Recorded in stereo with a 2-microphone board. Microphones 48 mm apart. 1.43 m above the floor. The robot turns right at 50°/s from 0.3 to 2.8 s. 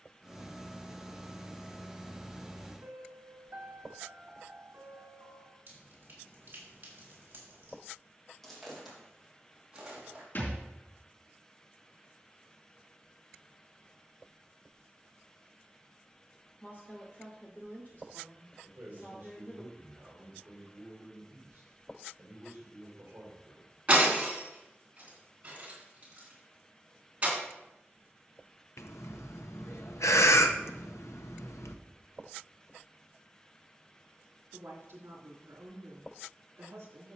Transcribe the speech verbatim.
Moscow attracted little interest from him. Well, he saw very little. Working now when things were order and peace, and he wished to be able to harvest it. The wife did not leave her own room. The husband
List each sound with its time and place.
2.8 s a piano: 45° right (ahead or behind), 2 m
5.7 s dripping: 45° right (ahead or behind), 4.5 m
8.4 s footsteps: 5° left (ahead or behind), 4 m; by 10.2 s 30° right (ahead or behind), 4 m
10.3 s a thud: 50° left (ahead or behind), 4.5 m
16.6 s a woman speaking: 35° left (ahead or behind), 4.5 m
18.6 s a man speaking: 40° right (ahead or behind), 4.5 m
23.9 s breaking glass: 30° right (ahead or behind), 3 m
28.8 s breathing: 85° left, 0.7 m
34.5 s a woman speaking: 70° right (ahead or behind), 3 m